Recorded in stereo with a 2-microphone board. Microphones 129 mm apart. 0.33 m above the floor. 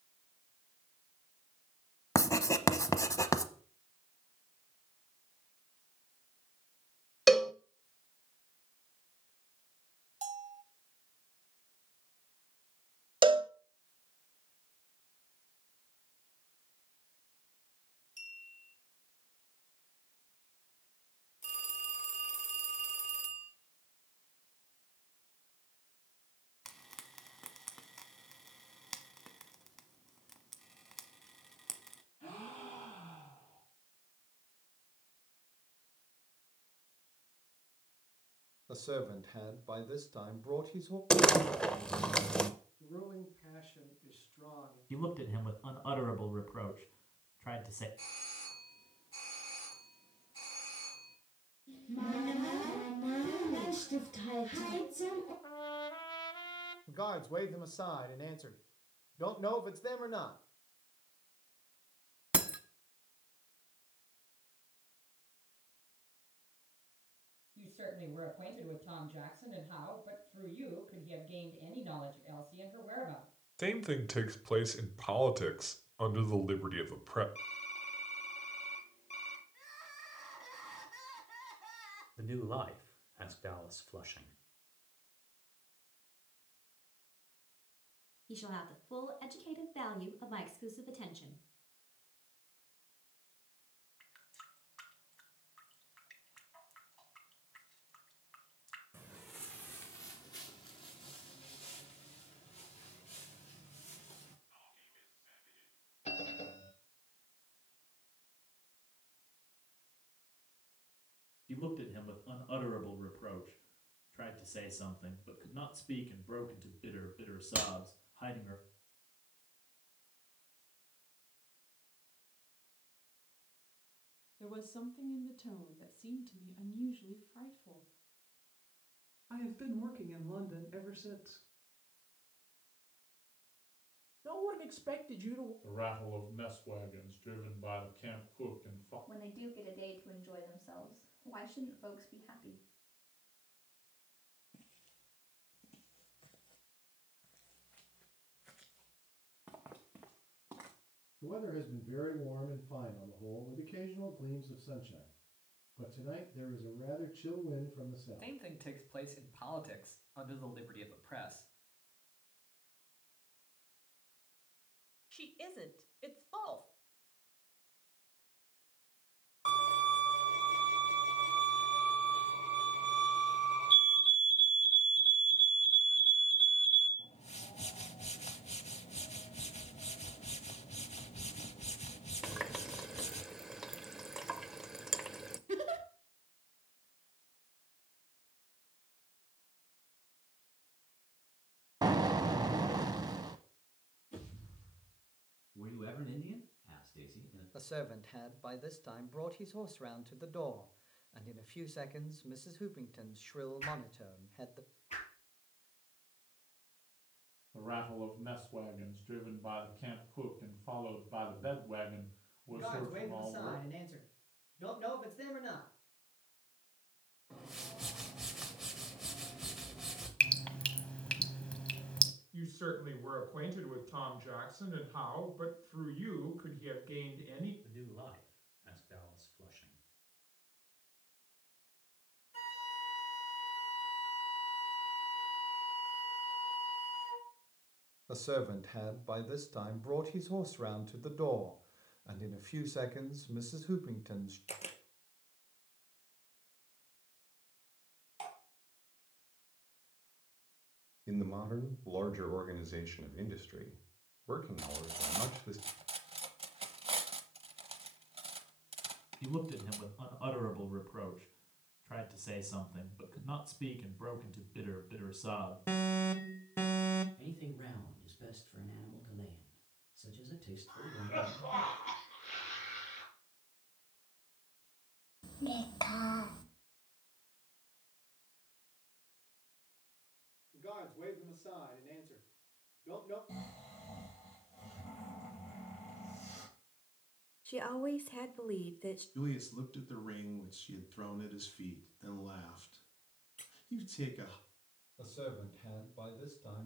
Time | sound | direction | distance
2.1 | writing | 25° left (ahead or behind) | 0.6 m
7.3 | a cowbell | centre (ahead or behind) | 0.5 m
10.2 | a bell | 65° right (ahead or behind) | 0.7 m
13.2 | a cowbell | 40° right (ahead or behind) | 0.5 m
18.2 | a clink | 75° left (ahead or behind) | 3 m
21.4 | a phone ringing | 75° left (ahead or behind) | 1.8 m
26.6 | frying | 5° left (ahead or behind) | 0.9 m
32.2 | a gasp | 50° left (ahead or behind) | 5 m
38.7 | a man speaking | 30° right (ahead or behind) | 1.1 m
41.1 | a door slam | 5° left (ahead or behind) | 0.7 m
42.8 | a man speaking | 50° left (ahead or behind) | 3.5 m
44.9 | a man speaking | 20° left (ahead or behind) | 2.5 m
48.0 | a doorbell | 40° left (ahead or behind) | 5.5 m
51.7 | a cupboard door | 60° left (ahead or behind) | 4 m
55.4 | a trumpet | 35° left (ahead or behind) | 0.7 m
56.9 | a man speaking | 30° left (ahead or behind) | 1.1 m
62.3 | breaking glass | 10° right (ahead or behind) | 0.9 m
67.6 | a woman speaking | 55° right (ahead or behind) | 3.5 m
73.6 | a man speaking | centre (ahead or behind) | 1.1 m
77.3 | typing on a keyboard | 60° left (ahead or behind) | 1.5 m
79.5 | crying | centre (ahead or behind) | 2.5 m
82.2 | a man speaking | 20° right (ahead or behind) | 1.4 m
88.3 | a woman speaking | 50° left (ahead or behind) | 3 m
94.0 | a running tap | 5° left (ahead or behind) | 1.7 m
98.9 | footsteps | 15° right (ahead or behind) | 1.2 m
104.4 | whispering | 50° left (ahead or behind) | 4.5 m
106.0 | a bell | 50° left (ahead or behind) | 0.9 m
111.5 | a man speaking | 55° left (ahead or behind) | 3.5 m
117.5 | a clap | 15° right (ahead or behind) | 1.1 m
124.4 | a woman speaking | 45° left (ahead or behind) | 2 m
129.3 | a woman speaking | 15° right (ahead or behind) | 3.5 m
134.2 | a man speaking | 20° right (ahead or behind) | 1.2 m
135.6 | a man speaking | 50° left (ahead or behind) | 5.5 m
139.1 | a woman speaking | 20° left (ahead or behind) | 2 m
144.5 | footsteps | 75° left (ahead or behind) | 1.5 m
151.2 | a man speaking | 35° left (ahead or behind) | 4.5 m
158.2 | a man speaking | 10° left (ahead or behind) | 2 m
165.1 | a woman speaking | 5° left (ahead or behind) | 1.3 m
169.4 | a violin | 70° left (ahead or behind) | 3.5 m
173.7 | a fire alarm | 10° left (ahead or behind) | 1.8 m
177.0 | a whoosh | 60° left (ahead or behind) | 0.8 m
182.2 | a running tap | 5° right (ahead or behind) | 0.6 m
185.5 | a giggle | 65° right (ahead or behind) | 0.9 m
191.8 | an explosion | 30° right (ahead or behind) | 0.8 m
194.1 | a pop | 60° left (ahead or behind) | 4.5 m
195.6 | a man speaking | 30° left (ahead or behind) | 4 m
197.5 | a man speaking | 5° left (ahead or behind) | 1.0 m
203.6 | a whoosh | 55° left (ahead or behind) | 4.5 m
207.5 | a man speaking | 25° right (ahead or behind) | 2 m
212.5 | a man speaking | 65° left (ahead or behind) | 5.5 m
217.3 | a whoosh | 5° right (ahead or behind) | 1.7 m
220.2 | dripping | 10° left (ahead or behind) | 1.0 m
222.3 | a woman speaking | 25° right (ahead or behind) | 3.5 m
227.6 | a man speaking | 25° right (ahead or behind) | 3.5 m
232.3 | a flute | 55° left (ahead or behind) | 3 m
238.1 | a man speaking | 25° right (ahead or behind) | 1.1 m
244.5 | a camera shutter | 55° left (ahead or behind) | 1.4 m
248.2 | dripping | 45° right (ahead or behind) | 3.5 m
251.1 | a man speaking | 25° right (ahead or behind) | 1.5 m
254.6 | cutlery clinking | 45° right (ahead or behind) | 0.9 m
259.2 | a man speaking | 5° right (ahead or behind) | 3.5 m
265.7 | an alarm | 15° left (ahead or behind) | 1.0 m
267.2 | a man speaking | 45° left (ahead or behind) | 6 m
270.7 | a cough | 60° left (ahead or behind) | 4.5 m
275.2 | a child speaking | 35° left (ahead or behind) | 0.9 m
280.5 | a man speaking | 55° left (ahead or behind) | 5.5 m
283.3 | snoring | 55° left (ahead or behind) | 4.5 m
287.4 | a woman speaking | 15° left (ahead or behind) | 0.9 m
289.1 | a man speaking | 50° left (ahead or behind) | 2.5 m
293.4 | a squeak | 75° left (ahead or behind) | 1.0 m
295.0 | a man speaking | 50° left (ahead or behind) | 6 m